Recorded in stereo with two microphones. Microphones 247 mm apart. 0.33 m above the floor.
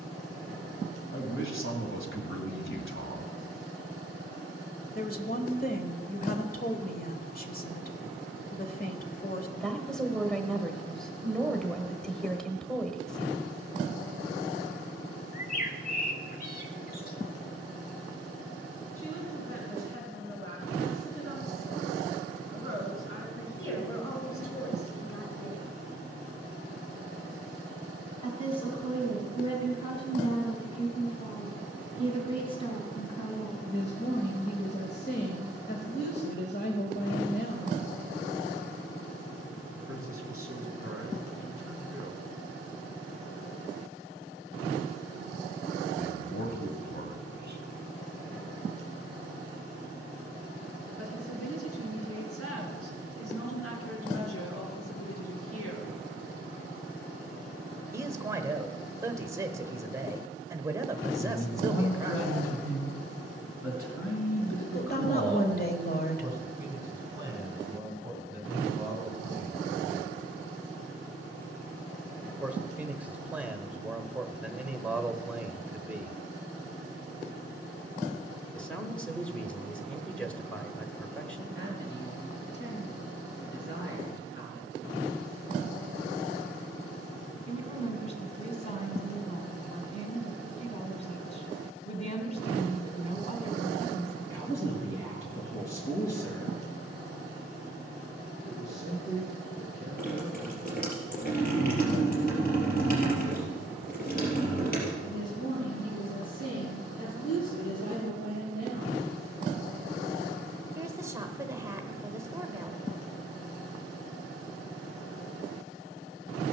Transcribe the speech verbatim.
I wish some of us could relieve you, Tom. There's one thing you haven't told me yet, she said, with a faint, forced... That is a word I never use, nor do I like to hear it employed, he said. At this, Okoye, who had been crouching down on the drooping form, gave a great start and cried out. This morning he was as sane, as lucid as I hope I am now. The princess was so surprised that she turned pale. Mortal horrors. But his ability to imitate sounds is not an accurate measure of his ability to hear. He is quite ill, thirty-six if he's a day, and would ever possess Sylvia Crown. A tiny little But not one day, Lord. Of course, the Phoenix's plan was more important than any bottle of honey he could give. Of course, the Phoenix's plan was more important than any model plane could be. The sounding silly's reasoning is amply justified by the perfection and even pretending the desire to happen. In your letters, the three sides of the loan are payment of fifty dollars each, with the understanding that no other contingency... That was not the act of the whole school, sir. It was simply the character of This morning he was as sane, as lucid as I hope I am now. Here's the shop for the hat and for the score bill.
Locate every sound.
1.1 s a man speaking: 55° left (ahead or behind), 1.9 m
5.0 s a woman speaking: 35° left (ahead or behind), 1.2 m
9.6 s a woman speaking: 5° left (ahead or behind), 1.2 m
15.3 s a bird: 35° left (ahead or behind), 1.2 m
19.0 s a woman speaking: 60° left (ahead or behind), 4 m
23.4 s a woman speaking: 15° left (ahead or behind), 3.5 m
28.2 s a woman speaking: 20° left (ahead or behind), 2.5 m
33.6 s a woman speaking: 45° left (ahead or behind), 1.2 m
39.7 s a man speaking: 70° left (ahead or behind), 3 m
46.0 s a man speaking: 45° left (ahead or behind), 1.5 m
51.0 s a woman speaking: 75° left (ahead or behind), 3.5 m
57.9 s a man speaking: 15° right (ahead or behind), 0.9 m
61.2 s a man speaking: 65° left (ahead or behind), 4.5 m
64.7 s a woman speaking: 40° left (ahead or behind), 1.3 m
66.2 s a man speaking: 10° right (ahead or behind), 3 m
72.4 s a man speaking: 5° right (ahead or behind), 0.9 m
78.5 s a man speaking: 5° left (ahead or behind), 0.9 m
81.5 s a woman speaking: 45° left (ahead or behind), 4.5 m
87.5 s a woman speaking: 25° left (ahead or behind), 2.5 m
94.3 s a woman speaking: 75° left (ahead or behind), 4.5 m
98.4 s a man speaking: 10° left (ahead or behind), 2.5 m
100.0 s dripping: 40° left (ahead or behind), 3.5 m
105.0 s a woman speaking: 55° left (ahead or behind), 6.5 m
110.8 s a woman speaking: 10° right (ahead or behind), 1.0 m